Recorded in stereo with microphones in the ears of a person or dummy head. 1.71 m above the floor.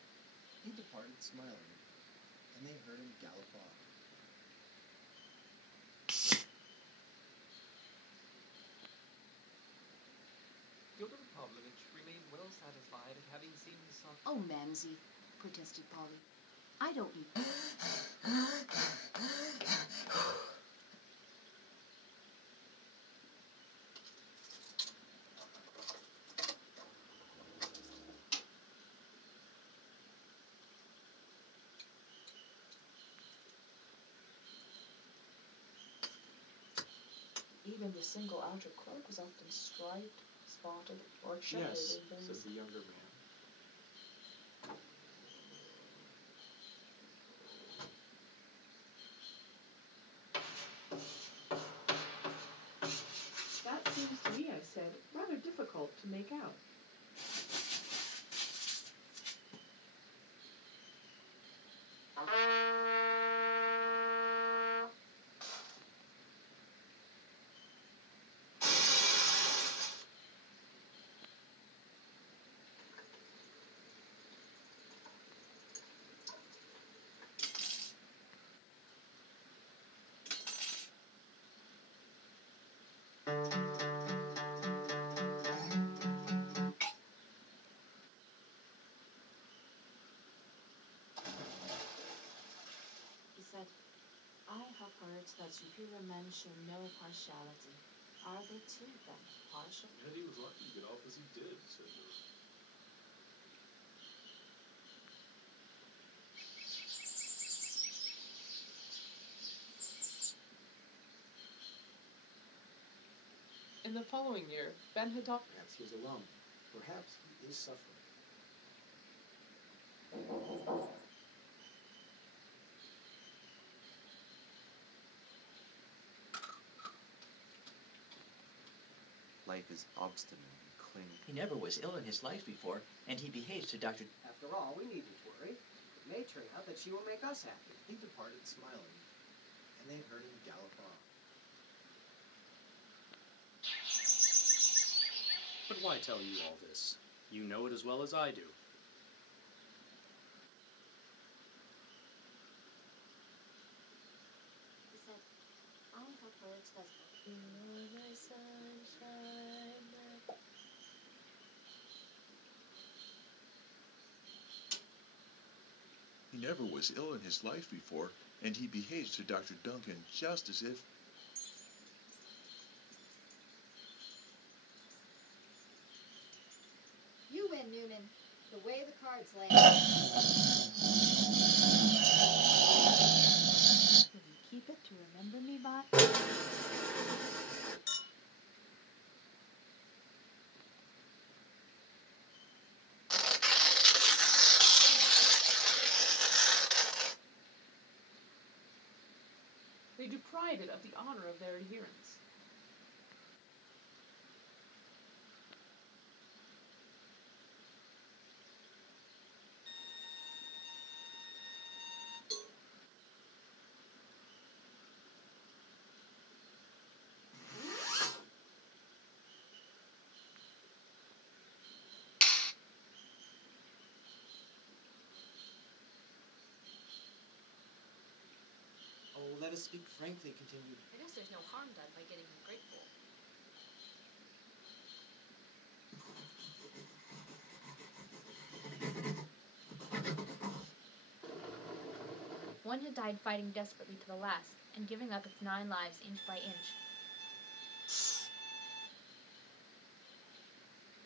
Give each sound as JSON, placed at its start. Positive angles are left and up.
{"t": 0.6, "sound": "a man speaking", "side_deg": -15, "distance_m": 0.7}
{"t": 6.1, "sound": "a whoosh", "side_deg": -5, "distance_m": 0.6}
{"t": 11.0, "sound": "a man speaking", "side_deg": 10, "distance_m": 0.8}
{"t": 14.2, "sound": "a woman speaking", "side_deg": 60, "distance_m": 0.8}
{"t": 17.4, "sound": "breathing", "side_deg": 80, "distance_m": 0.9}
{"t": 23.9, "sound": "keys jangling", "side_deg": 25, "distance_m": 2.5}
{"t": 28.3, "sound": "a snare drum", "side_deg": 40, "distance_m": 3.5}
{"t": 31.8, "sound": "chewing", "side_deg": 30, "distance_m": 2.5}
{"t": 37.6, "sound": "a woman speaking", "side_deg": 35, "distance_m": 2.5}
{"t": 41.5, "sound": "a man speaking", "side_deg": 45, "distance_m": 1.6}
{"t": 44.6, "sound": "a sliding door", "side_deg": 25, "distance_m": 3.0}
{"t": 50.3, "sound": "writing", "side_deg": 35, "distance_m": 2.5}
{"t": 53.6, "sound": "a woman speaking", "side_deg": 40, "distance_m": 1.6}
{"t": 57.1, "sound": "crumpling", "side_deg": 35, "distance_m": 1.1}
{"t": 62.2, "sound": "a trumpet", "side_deg": 30, "distance_m": 2.5}
{"t": 65.4, "sound": "a gunshot", "side_deg": 15, "distance_m": 3.0}
{"t": 68.6, "sound": "breaking glass", "side_deg": 15, "distance_m": 3.0}
{"t": 72.8, "sound": "a running tap", "side_deg": 35, "distance_m": 2.5}
{"t": 77.4, "sound": "cutlery clinking", "side_deg": 10, "distance_m": 2.5}
{"t": 83.3, "sound": "a guitar", "side_deg": 20, "distance_m": 1.9}
{"t": 86.8, "sound": "breaking glass", "side_deg": 10, "distance_m": 2.5}
{"t": 91.2, "sound": "a splash", "side_deg": 25, "distance_m": 4.0}
{"t": 93.4, "sound": "a woman speaking", "side_deg": 20, "distance_m": 2.0}
{"t": 100.0, "sound": "a man speaking", "side_deg": 25, "distance_m": 1.6}
{"t": 106.4, "sound": "a bird", "side_deg": 35, "distance_m": 3.0}
{"t": 113.8, "sound": "a woman speaking", "side_deg": 30, "distance_m": 0.9}
{"t": 115.5, "sound": "a man speaking", "side_deg": 30, "distance_m": 1.7}
{"t": 120.1, "sound": "knocking", "side_deg": 40, "distance_m": 3.0}
{"t": 126.3, "sound": "chewing", "side_deg": 30, "distance_m": 3.0}
{"t": 129.5, "sound": "a man speaking", "side_deg": -60, "distance_m": 0.5}
{"t": 131.3, "sound": "a man speaking", "side_deg": 5, "distance_m": 1.2}
{"t": 134.2, "sound": "a man speaking", "side_deg": 40, "distance_m": 3.0}
{"t": 137.9, "sound": "a man speaking", "side_deg": 25, "distance_m": 2.0}
{"t": 143.6, "sound": "a bird", "side_deg": 35, "distance_m": 2.5}
{"t": 145.7, "sound": "a man speaking", "side_deg": 60, "distance_m": 0.8}
{"t": 154.9, "sound": "a woman speaking", "side_deg": 25, "distance_m": 2.5}
{"t": 157.0, "sound": "singing", "side_deg": 20, "distance_m": 2.0}
{"t": 160.3, "sound": "a pop", "side_deg": 25, "distance_m": 3.5}
{"t": 164.7, "sound": "a snare drum", "side_deg": 45, "distance_m": 3.0}
{"t": 166.3, "sound": "a man speaking", "side_deg": 50, "distance_m": 0.5}
{"t": 171.3, "sound": "keys jangling", "side_deg": 5, "distance_m": 2.0}
{"t": 177.3, "sound": "a woman speaking", "side_deg": 50, "distance_m": 3.0}
{"t": 179.5, "sound": "snoring", "side_deg": -45, "distance_m": 0.7}
{"t": 184.1, "sound": "a woman speaking", "side_deg": 40, "distance_m": 0.5}
{"t": 185.9, "sound": "a drill", "side_deg": 10, "distance_m": 1.1}
{"t": 187.9, "sound": "a clink", "side_deg": 60, "distance_m": 1.1}
{"t": 193.1, "sound": "tearing paper", "side_deg": 0, "distance_m": 0.9}
{"t": 200.0, "sound": "a woman speaking", "side_deg": -15, "distance_m": 0.8}
{"t": 209.7, "sound": "a violin", "side_deg": 10, "distance_m": 1.8}
{"t": 212.3, "sound": "a cowbell", "side_deg": 5, "distance_m": 2.5}
{"t": 217.3, "sound": "a zipper", "side_deg": 20, "distance_m": 0.9}
{"t": 222.2, "sound": "a clap", "side_deg": 5, "distance_m": 0.5}
{"t": 229.1, "sound": "a man speaking", "side_deg": -90, "distance_m": 1.1}
{"t": 230.9, "sound": "a woman speaking", "side_deg": -65, "distance_m": 1.0}
{"t": 235.9, "sound": "writing", "side_deg": 10, "distance_m": 1.5}
{"t": 241.2, "sound": "boiling", "side_deg": 5, "distance_m": 1.5}
{"t": 242.6, "sound": "a woman speaking", "side_deg": 10, "distance_m": 0.9}
{"t": 246.2, "sound": "a violin", "side_deg": 15, "distance_m": 1.2}
{"t": 247.9, "sound": "breathing", "side_deg": 40, "distance_m": 1.7}